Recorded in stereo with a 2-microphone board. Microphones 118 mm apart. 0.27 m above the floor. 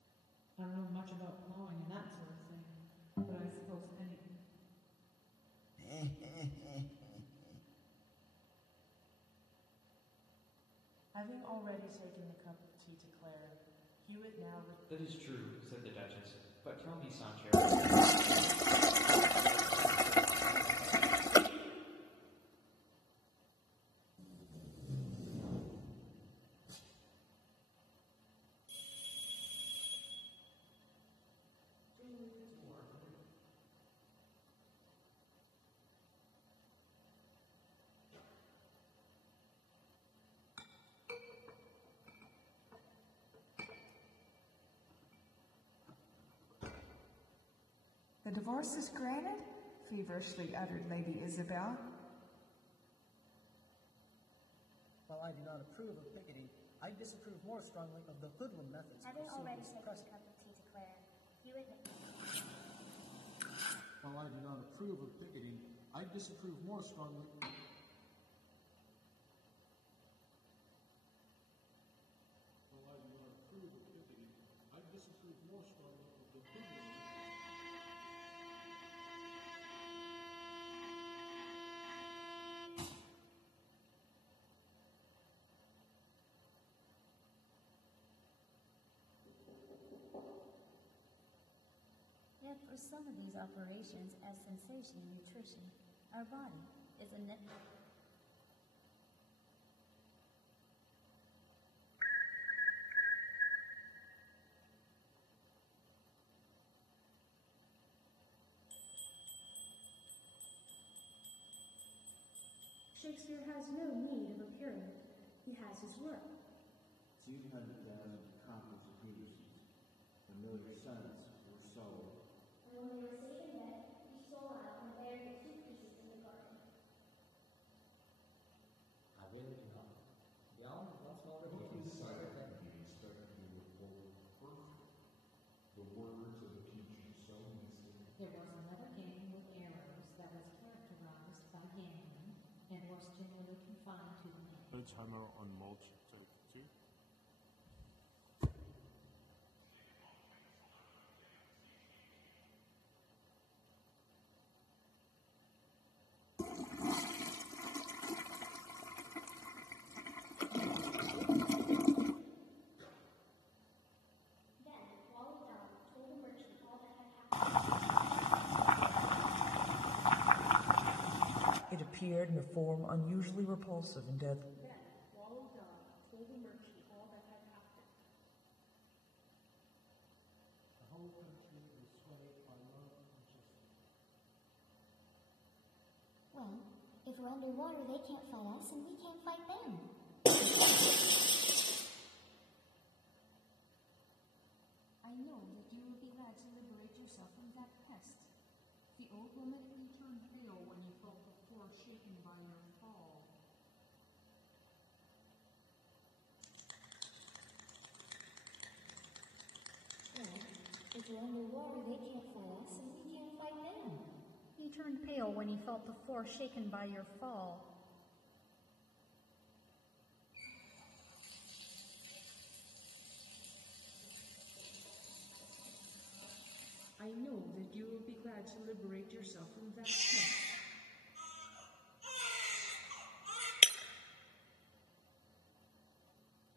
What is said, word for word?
I don't know much about blowing and that sort of thing, but I suppose anything. Having already taken the cup of tea to Claire, Hewitt now... That is true, said the Duchess, but tell me, Sancho... The divorce is granted? Feverishly uttered Lady Isabel. While I do not approve of picketing, I disapprove more strongly of the hoodlum methods. Having already taken a cup of tea to Claire, Hewitt... While I do not approve of picketing, I disapprove more strongly... While I do not approve of picketing, I disapprove more strongly of the hoodlum methods. Yet for some of these operations, as sensation and nutrition, our body is a net... Shakespeare has no need of a period. He has his work. two hundred thousand copies of Peterson's. Familiar sons were sold. And when they were safe in bed, he stole out and buried the two pieces in the garden. I really do not. Beyond once more repeated. Silently expect to report perfect the words of the teaching so easily. There was another game with arrows that was characterized by gambling and was generally confined to the men. A timer on mulch thirty-two. It appeared in a form unusually repulsive and deadly. Then, Wallow Dog told the merchant all that had happened. The whole country was swayed by love and justice. Well, if we're underwater, they can't fight us, and we can't fight them. I know that you will be glad to liberate yourself from that pest. The old woman you turned pale when you felt the floor shaken by your fall. Well, if we're underwater, they can't fight us, and we can't fight them. He turned pale when he felt the floor shaken by your fall. I know that you will be glad to liberate yourself from that pest.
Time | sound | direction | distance
0.6 | a woman speaking | 55° right (ahead or behind) | 5.5 m
3.2 | a guitar | 45° left (ahead or behind) | 2.5 m
5.8 | laughter | 30° left (ahead or behind) | 1.2 m
11.1 | a woman speaking | 40° right (ahead or behind) | 2 m
14.9 | a man speaking | 5° left (ahead or behind) | 7.5 m
17.5 | a toilet flushing | 30° left (ahead or behind) | 0.6 m
24.2 | tape being pulled | 30° right (ahead or behind) | 3.5 m
28.7 | a bell | 85° left | 9 m
31.9 | a man speaking | 40° right (ahead or behind) | 8 m
38.1 | a microwave | 60° left (ahead or behind) | 5.5 m
40.6 | a clink | 20° right (ahead or behind) | 2 m
46.6 | a thud | 85° left | 2.5 m
48.2 | a woman speaking | 30° left (ahead or behind) | 1.4 m
55.1 | a man speaking | 25° left (ahead or behind) | 1.2 m
59.0 | a woman speaking | 20° left (ahead or behind) | 1.9 m
61.9 | cutlery clinking | 60° left (ahead or behind) | 0.9 m
64.0 | a man speaking | 35° right (ahead or behind) | 1.6 m
67.4 | a piano | 25° left (ahead or behind) | 2 m
72.7 | a man speaking | 65° right (ahead or behind) | 3.5 m
76.5 | a violin | centre (ahead or behind) | 1.3 m
82.8 | a gunshot | 55° right (ahead or behind) | 1.1 m
89.2 | knocking | 75° left (ahead or behind) | 7.5 m
92.4 | a woman speaking | 35° right (ahead or behind) | 1.4 m
97.5 | a microwave | 5° right (ahead or behind) | 9 m
102.0 | an alarm | 25° left (ahead or behind) | 1.3 m
108.7 | a bell | 5° left (ahead or behind) | 4 m
113.0 | a woman speaking | 20° left (ahead or behind) | 4 m
117.2 | a man speaking | 35° left (ahead or behind) | 6.5 m
122.7 | a woman speaking | 40° left (ahead or behind) | 9.5 m
129.2 | a man speaking | 50° left (ahead or behind) | 4.5 m
131.4 | a man speaking | 75° left (ahead or behind) | 7 m
138.2 | a woman speaking | 60° left (ahead or behind) | 9 m
144.7 | hammering | 45° right (ahead or behind) | 0.6 m
149.6 | whispering | 45° left (ahead or behind) | 7 m
156.4 | a toilet flushing | 30° left (ahead or behind) | 0.5 m
162.8 | a microwave | 35° left (ahead or behind) | 4 m
164.6 | a woman speaking | 70° left (ahead or behind) | 8 m
167.3 | boiling | 60° left (ahead or behind) | 0.5 m
171.7 | a woman speaking | 20° left (ahead or behind) | 0.9 m
174.6 | a woman speaking | 25° left (ahead or behind) | 5 m
180.8 | a man speaking | 55° right (ahead or behind) | 2.5 m
186.3 | a woman speaking | 45° left (ahead or behind) | 1.9 m
190.2 | breaking glass | 45° left (ahead or behind) | 1.9 m
195.0 | a woman speaking | 40° left (ahead or behind) | 1.6 m
199.8 | a woman speaking | 35° left (ahead or behind) | 3 m
206.4 | a finger snap | 45° right (ahead or behind) | 1.6 m
210.1 | a woman speaking | 50° right (ahead or behind) | 7 m
214.6 | a woman speaking | 20° left (ahead or behind) | 1.1 m
220.3 | a running tap | 50° left (ahead or behind) | 3 m
227.0 | a woman speaking | 10° left (ahead or behind) | 3.5 m
229.8 | a baby crying | 70° right (ahead or behind) | 2.5 m
233.6 | breaking glass | 75° left (ahead or behind) | 0.6 m